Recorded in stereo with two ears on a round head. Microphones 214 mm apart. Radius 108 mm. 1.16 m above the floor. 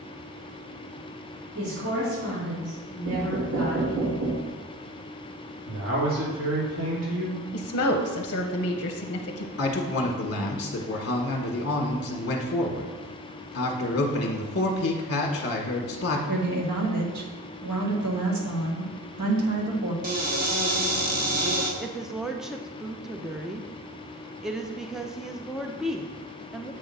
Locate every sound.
1.6 s a woman speaking: 55° right (ahead or behind), 3.5 m
3.0 s knocking: 55° right (ahead or behind), 1.7 m
5.7 s a man speaking: 70° right (ahead or behind), 2.5 m
7.5 s a woman speaking: 45° left (ahead or behind), 0.7 m
9.6 s a man speaking: 45° left (ahead or behind), 1.1 m
16.3 s a woman speaking: 85° right, 1.9 m
20.0 s a cupboard door: 35° right (ahead or behind), 1.4 m
21.8 s a woman speaking: centre (ahead or behind), 0.5 m